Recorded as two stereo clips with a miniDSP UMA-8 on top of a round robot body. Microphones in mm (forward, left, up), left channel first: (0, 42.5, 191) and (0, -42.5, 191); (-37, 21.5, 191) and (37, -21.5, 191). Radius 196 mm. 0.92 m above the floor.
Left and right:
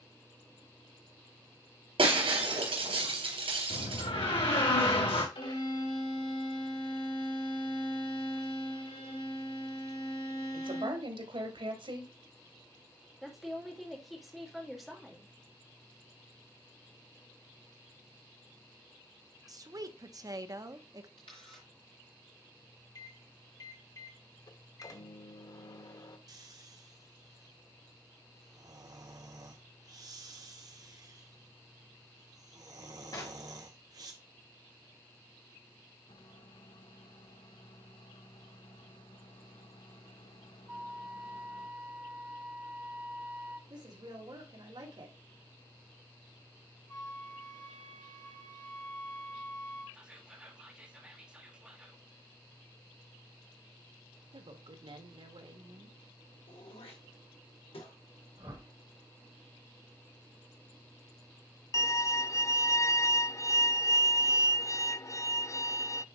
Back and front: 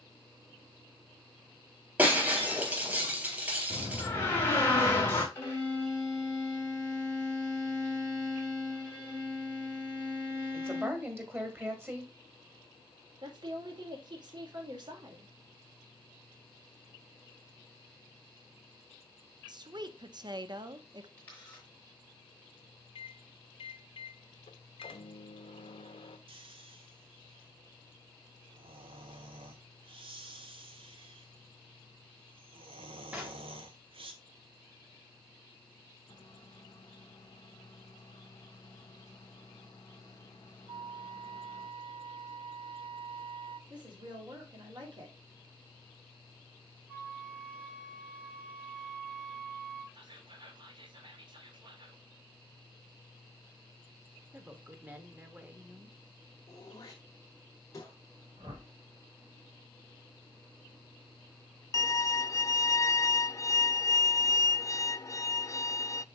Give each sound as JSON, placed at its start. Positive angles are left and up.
{"t": 2.0, "sound": "breaking glass", "azimuth_deg": -100, "distance_m": 3.0}
{"t": 3.7, "sound": "a door slam", "azimuth_deg": 85, "distance_m": 2.0}
{"t": 5.3, "sound": "a violin", "azimuth_deg": 90, "distance_m": 3.5}
{"t": 10.5, "sound": "a woman speaking", "azimuth_deg": -95, "distance_m": 2.5}
{"t": 13.2, "sound": "a woman speaking", "azimuth_deg": 0, "distance_m": 2.5}
{"t": 19.5, "sound": "a woman speaking", "azimuth_deg": -50, "distance_m": 1.1}
{"t": 21.2, "sound": "a camera shutter", "azimuth_deg": 85, "distance_m": 0.7}
{"t": 22.9, "sound": "a microwave", "azimuth_deg": 140, "distance_m": 0.8}
{"t": 26.3, "sound": "snoring", "azimuth_deg": -40, "distance_m": 0.6}
{"t": 33.1, "sound": "knocking", "azimuth_deg": 45, "distance_m": 1.9}
{"t": 36.1, "sound": "a microwave", "azimuth_deg": 105, "distance_m": 1.4}
{"t": 40.7, "sound": "a flute", "azimuth_deg": -15, "distance_m": 0.5}
{"t": 43.7, "sound": "a woman speaking", "azimuth_deg": -60, "distance_m": 3.0}
{"t": 46.9, "sound": "a flute", "azimuth_deg": 50, "distance_m": 3.5}
{"t": 49.9, "sound": "whispering", "azimuth_deg": -10, "distance_m": 3.0}
{"t": 54.3, "sound": "a woman speaking", "azimuth_deg": -100, "distance_m": 1.5}
{"t": 56.5, "sound": "throat clearing", "azimuth_deg": 100, "distance_m": 1.4}
{"t": 58.4, "sound": "a whoosh", "azimuth_deg": -60, "distance_m": 0.7}
{"t": 61.7, "sound": "a violin", "azimuth_deg": 125, "distance_m": 0.5}